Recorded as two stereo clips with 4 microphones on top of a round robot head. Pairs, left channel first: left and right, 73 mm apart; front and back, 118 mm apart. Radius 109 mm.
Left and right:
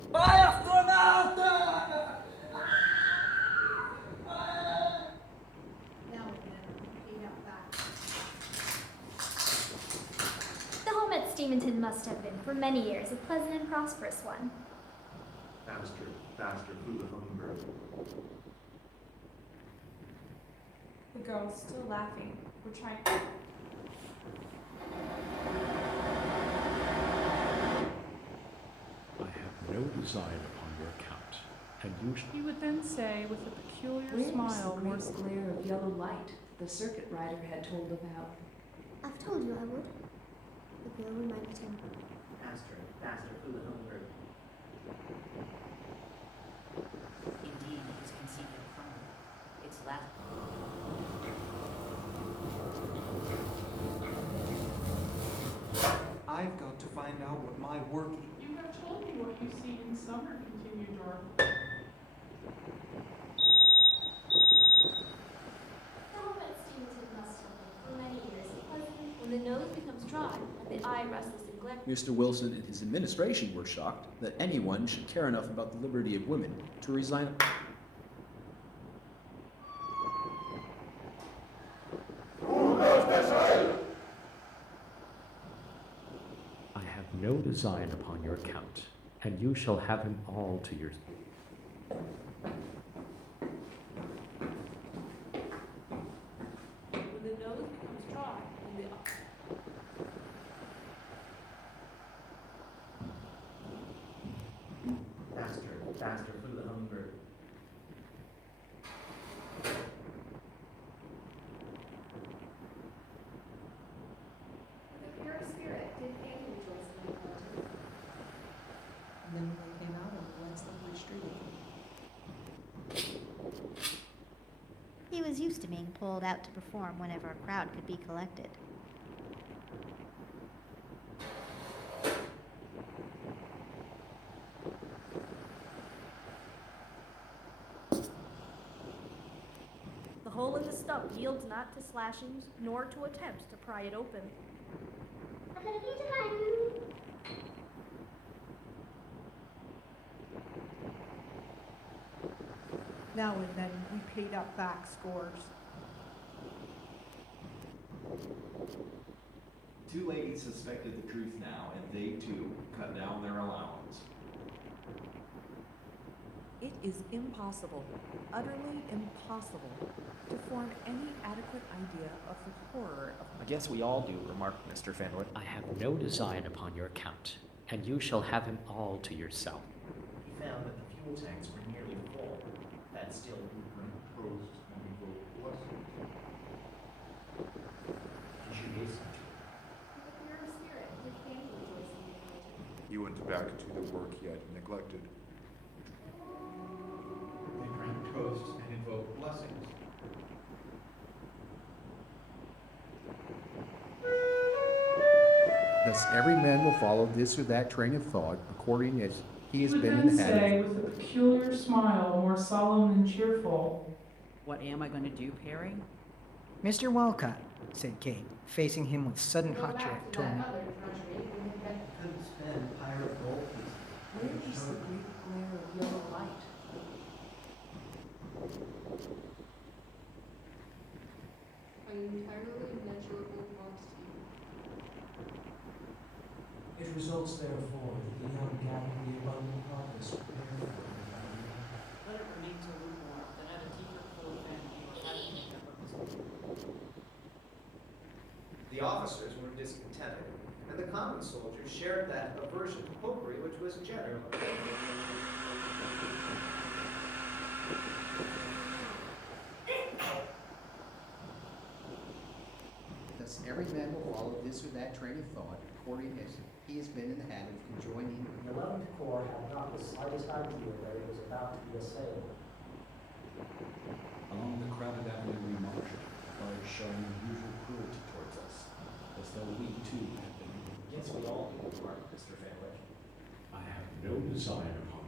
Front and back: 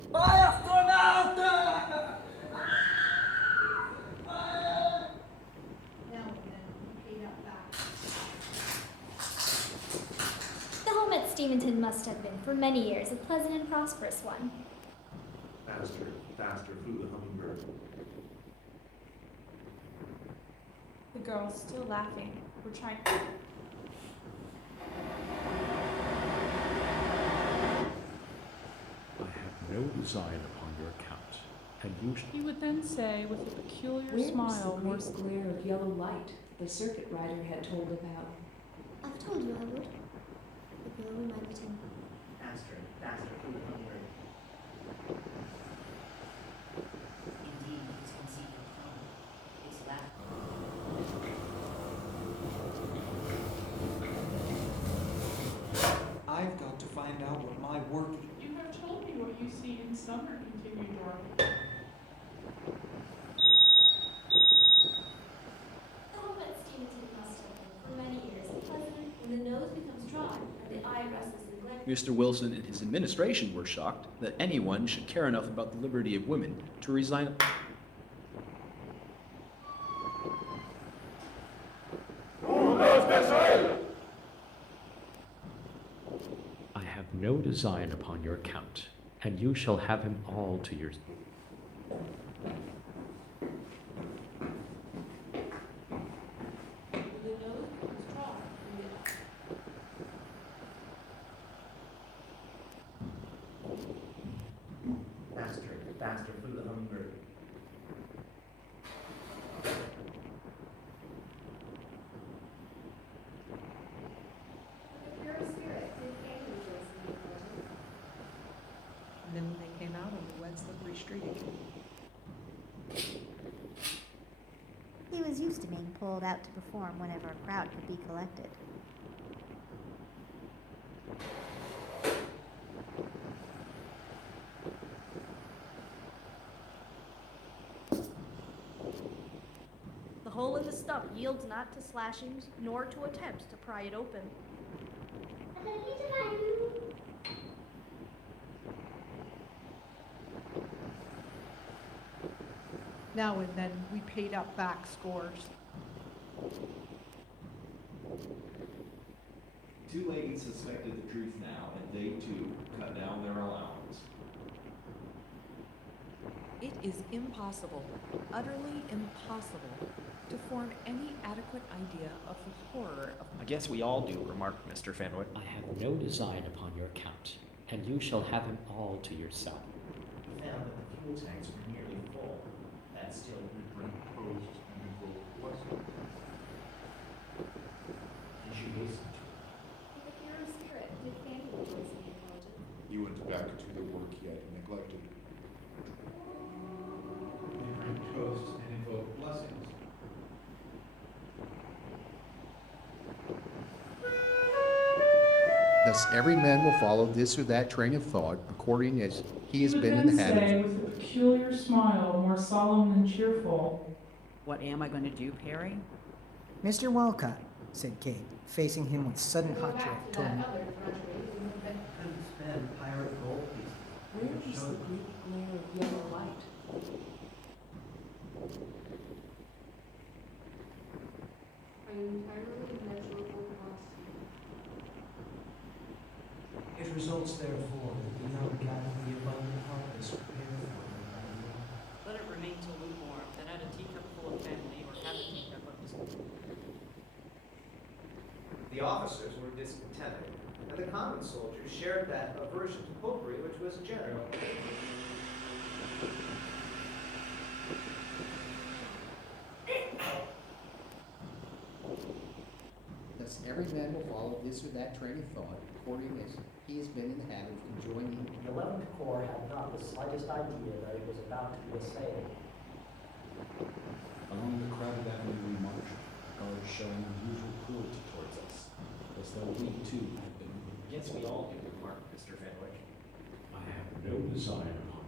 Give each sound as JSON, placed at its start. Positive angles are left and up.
{"t": 0.1, "sound": "a scream", "azimuth_deg": 175, "distance_m": 0.6}
{"t": 6.1, "sound": "a woman speaking", "azimuth_deg": -80, "distance_m": 3.0}
{"t": 7.7, "sound": "tearing paper", "azimuth_deg": -125, "distance_m": 4.5}
{"t": 10.9, "sound": "a woman speaking", "azimuth_deg": -15, "distance_m": 1.0}
{"t": 15.7, "sound": "a man speaking", "azimuth_deg": -10, "distance_m": 2.0}
{"t": 21.1, "sound": "a woman speaking", "azimuth_deg": 50, "distance_m": 1.7}
{"t": 23.1, "sound": "boiling", "azimuth_deg": -95, "distance_m": 5.5}
{"t": 29.2, "sound": "a man speaking", "azimuth_deg": -45, "distance_m": 0.7}
{"t": 32.3, "sound": "a woman speaking", "azimuth_deg": -40, "distance_m": 0.7}
{"t": 34.1, "sound": "a woman speaking", "azimuth_deg": -10, "distance_m": 1.1}
{"t": 39.0, "sound": "a woman speaking", "azimuth_deg": -135, "distance_m": 0.9}
{"t": 42.4, "sound": "a man speaking", "azimuth_deg": -85, "distance_m": 4.5}
{"t": 47.4, "sound": "a man speaking", "azimuth_deg": -175, "distance_m": 2.0}
{"t": 50.1, "sound": "a zipper", "azimuth_deg": -85, "distance_m": 2.0}
{"t": 56.3, "sound": "a man speaking", "azimuth_deg": -5, "distance_m": 1.3}
{"t": 58.4, "sound": "a woman speaking", "azimuth_deg": 10, "distance_m": 2.5}
{"t": 61.4, "sound": "a piano", "azimuth_deg": 145, "distance_m": 0.6}
{"t": 63.4, "sound": "a fire alarm", "azimuth_deg": 170, "distance_m": 2.0}
{"t": 66.1, "sound": "a woman speaking", "azimuth_deg": 45, "distance_m": 5.0}
{"t": 69.2, "sound": "a woman speaking", "azimuth_deg": -170, "distance_m": 2.0}
{"t": 71.9, "sound": "a man speaking", "azimuth_deg": 100, "distance_m": 0.8}
{"t": 77.4, "sound": "a clap", "azimuth_deg": 125, "distance_m": 1.8}
{"t": 79.6, "sound": "a squeak", "azimuth_deg": -135, "distance_m": 3.5}
{"t": 82.4, "sound": "a shout", "azimuth_deg": 70, "distance_m": 1.2}
{"t": 86.8, "sound": "a man speaking", "azimuth_deg": 100, "distance_m": 0.6}
{"t": 91.1, "sound": "footsteps", "azimuth_deg": -160, "distance_m": 4.0}
{"t": 97.1, "sound": "a woman speaking", "azimuth_deg": 155, "distance_m": 2.0}
{"t": 99.0, "sound": "a finger snap", "azimuth_deg": 65, "distance_m": 1.5}
{"t": 102.9, "sound": "footsteps", "azimuth_deg": -170, "distance_m": 1.9}
{"t": 105.3, "sound": "a man speaking", "azimuth_deg": 125, "distance_m": 3.0}
{"t": 108.8, "sound": "a sliding door", "azimuth_deg": -120, "distance_m": 4.0}
{"t": 114.9, "sound": "a woman speaking", "azimuth_deg": -135, "distance_m": 5.5}
{"t": 119.2, "sound": "a woman speaking", "azimuth_deg": 80, "distance_m": 1.1}
{"t": 122.9, "sound": "a rattle", "azimuth_deg": -170, "distance_m": 3.0}
{"t": 125.1, "sound": "a woman speaking", "azimuth_deg": 165, "distance_m": 0.5}
{"t": 131.2, "sound": "a sliding door", "azimuth_deg": -90, "distance_m": 2.5}
{"t": 137.9, "sound": "writing", "azimuth_deg": -120, "distance_m": 0.5}
{"t": 140.2, "sound": "a woman speaking", "azimuth_deg": -100, "distance_m": 0.8}
{"t": 145.6, "sound": "singing", "azimuth_deg": 160, "distance_m": 1.9}
{"t": 147.2, "sound": "a piano", "azimuth_deg": 25, "distance_m": 2.0}
{"t": 153.1, "sound": "a woman speaking", "azimuth_deg": 75, "distance_m": 0.7}
{"t": 159.8, "sound": "a man speaking", "azimuth_deg": -130, "distance_m": 5.0}
{"t": 166.6, "sound": "a woman speaking", "azimuth_deg": -85, "distance_m": 0.7}
{"t": 173.4, "sound": "a man speaking", "azimuth_deg": -80, "distance_m": 0.7}
{"t": 175.3, "sound": "a man speaking", "azimuth_deg": 175, "distance_m": 0.9}
{"t": 180.2, "sound": "a man speaking", "azimuth_deg": -155, "distance_m": 3.5}
{"t": 183.5, "sound": "a man speaking", "azimuth_deg": 95, "distance_m": 5.0}
{"t": 188.4, "sound": "a man speaking", "azimuth_deg": -135, "distance_m": 5.5}
{"t": 189.9, "sound": "a woman speaking", "azimuth_deg": 45, "distance_m": 1.8}
{"t": 192.9, "sound": "a man speaking", "azimuth_deg": -150, "distance_m": 1.1}
{"t": 196.0, "sound": "singing", "azimuth_deg": 0, "distance_m": 2.5}
{"t": 197.6, "sound": "a man speaking", "azimuth_deg": -125, "distance_m": 4.5}
{"t": 204.0, "sound": "a flute", "azimuth_deg": 55, "distance_m": 2.5}
{"t": 205.8, "sound": "a man speaking", "azimuth_deg": 90, "distance_m": 0.5}
{"t": 209.6, "sound": "a woman speaking", "azimuth_deg": -135, "distance_m": 4.0}
{"t": 214.5, "sound": "a woman speaking", "azimuth_deg": 50, "distance_m": 0.5}
{"t": 216.6, "sound": "a man speaking", "azimuth_deg": 150, "distance_m": 0.5}
{"t": 219.4, "sound": "a woman speaking", "azimuth_deg": 20, "distance_m": 3.0}
{"t": 221.8, "sound": "a man speaking", "azimuth_deg": 110, "distance_m": 4.0}
{"t": 224.1, "sound": "a woman speaking", "azimuth_deg": 15, "distance_m": 1.3}
{"t": 225.8, "sound": "a snare drum", "azimuth_deg": 95, "distance_m": 1.3}
{"t": 231.8, "sound": "a woman speaking", "azimuth_deg": -110, "distance_m": 2.0}
{"t": 236.8, "sound": "a woman speaking", "azimuth_deg": 90, "distance_m": 5.0}
{"t": 242.1, "sound": "a man speaking", "azimuth_deg": 85, "distance_m": 2.0}
{"t": 244.9, "sound": "a giggle", "azimuth_deg": -55, "distance_m": 1.8}
{"t": 248.7, "sound": "a man speaking", "azimuth_deg": -105, "distance_m": 3.0}
{"t": 254.3, "sound": "a blender", "azimuth_deg": -155, "distance_m": 0.6}
{"t": 259.7, "sound": "a sneeze", "azimuth_deg": -105, "distance_m": 4.5}
{"t": 263.2, "sound": "a man speaking", "azimuth_deg": -10, "distance_m": 1.2}
{"t": 268.4, "sound": "a man speaking", "azimuth_deg": 80, "distance_m": 5.0}
{"t": 274.3, "sound": "a man speaking", "azimuth_deg": 5, "distance_m": 1.4}
{"t": 280.8, "sound": "a man speaking", "azimuth_deg": 85, "distance_m": 3.5}
{"t": 283.5, "sound": "a man speaking", "azimuth_deg": -135, "distance_m": 4.5}